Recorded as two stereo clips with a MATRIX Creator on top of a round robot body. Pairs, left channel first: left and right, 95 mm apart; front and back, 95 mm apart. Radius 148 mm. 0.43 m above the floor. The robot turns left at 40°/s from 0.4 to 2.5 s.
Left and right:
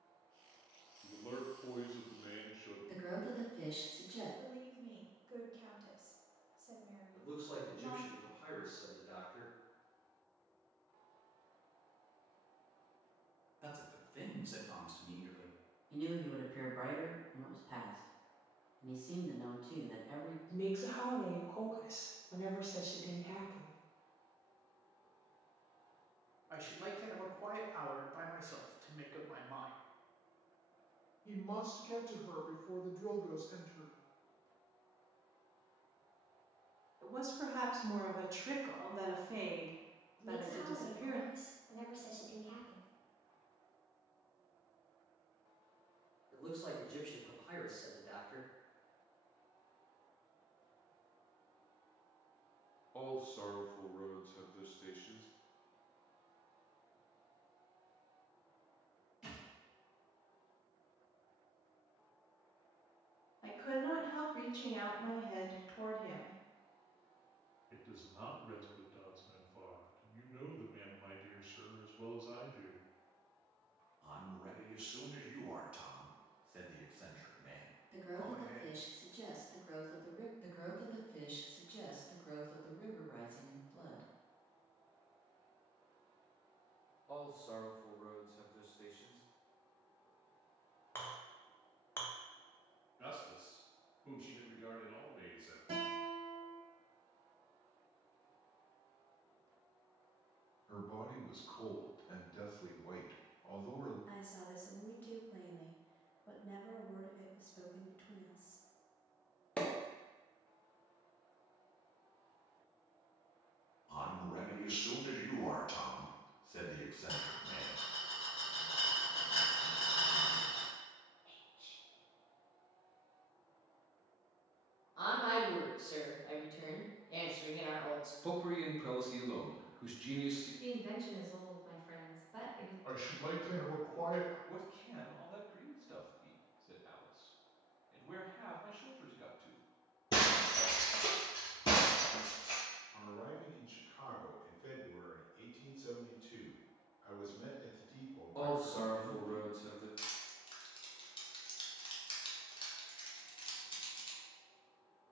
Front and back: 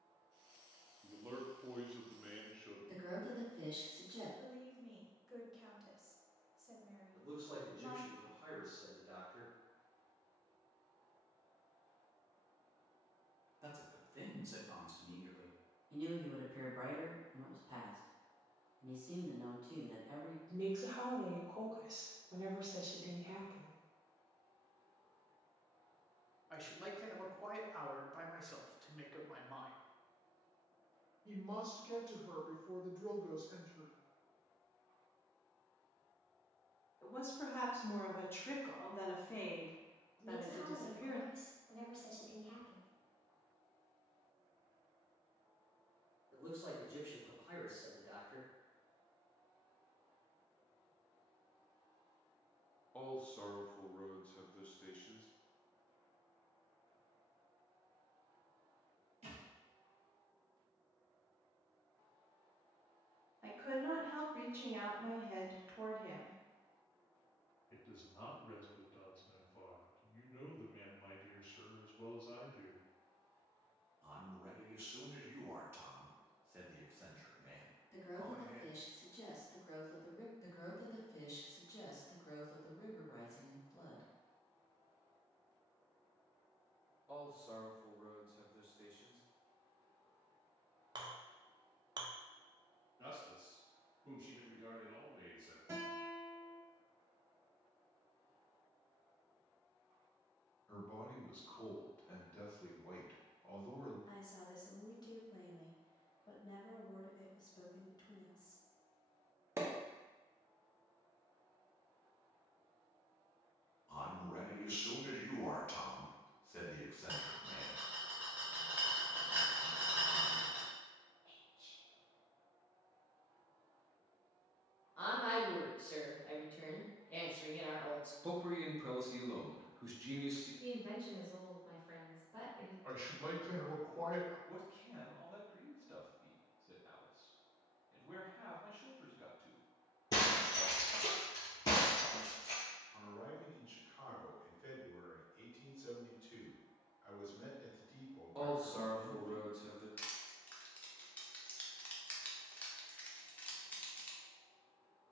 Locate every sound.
1.0 s a man speaking: 135° left, 0.8 m; by 2.8 s 75° left, 0.8 m
2.9 s a woman speaking: 175° left, 1.7 m
4.4 s a woman speaking: 95° right, 1.0 m
7.1 s a man speaking: 150° left, 1.2 m
13.6 s a man speaking: 145° right, 1.2 m
15.9 s a man speaking: 170° right, 1.5 m
20.5 s a woman speaking: 145° left, 1.6 m
26.5 s a man speaking: 90° right, 0.9 m
31.2 s a woman speaking: 145° left, 1.8 m
37.0 s a woman speaking: 55° right, 0.9 m
40.2 s a woman speaking: 80° left, 2.0 m
46.3 s a man speaking: 170° left, 1.5 m
52.9 s a man speaking: 55° left, 0.7 m
59.2 s a thud: 175° right, 1.1 m
63.4 s a woman speaking: 120° left, 1.2 m
67.7 s a man speaking: 45° right, 1.4 m
74.0 s a man speaking: 155° right, 1.0 m
77.9 s a woman speaking: 40° right, 1.4 m
80.4 s a woman speaking: 30° left, 1.2 m
87.1 s a man speaking: 120° left, 1.7 m
91.0 s a clink: 150° left, 0.6 m
93.0 s a man speaking: 165° right, 1.6 m
95.7 s a guitar: 120° right, 0.9 m
100.7 s a man speaking: 70° left, 1.5 m
104.1 s a woman speaking: 25° left, 1.0 m
109.6 s a pop: 155° left, 0.8 m
113.9 s a man speaking: 70° left, 1.7 m
117.1 s a rattle: 105° left, 0.6 m
121.2 s whispering: 150° left, 1.7 m
125.0 s a woman speaking: 70° left, 1.4 m
128.2 s a man speaking: 170° right, 0.8 m
130.6 s a woman speaking: 175° left, 1.4 m
132.8 s a man speaking: 115° left, 1.7 m
134.5 s a man speaking: 155° right, 1.1 m
140.1 s breaking glass: 50° left, 0.6 m
142.9 s a man speaking: 75° left, 1.7 m
148.3 s a man speaking: 115° left, 1.3 m
150.0 s crushing: 75° left, 0.7 m